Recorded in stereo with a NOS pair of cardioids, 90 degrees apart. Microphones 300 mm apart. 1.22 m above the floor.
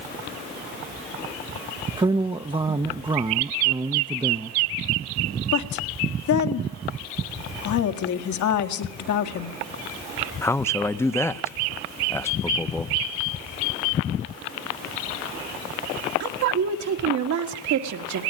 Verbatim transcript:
Colonel Von Braun rang the bell. But then... Quietly, his eyes looked about him. How shall I do that? Asked Bobobo. I thought you had taken your last pitch of Jack.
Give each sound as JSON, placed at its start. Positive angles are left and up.
{"t": 2.0, "sound": "a man speaking", "azimuth_deg": -15, "distance_m": 0.8}
{"t": 5.5, "sound": "a woman speaking", "azimuth_deg": 70, "distance_m": 2.0}
{"t": 10.4, "sound": "a man speaking", "azimuth_deg": 10, "distance_m": 0.9}
{"t": 16.2, "sound": "a woman speaking", "azimuth_deg": -70, "distance_m": 1.9}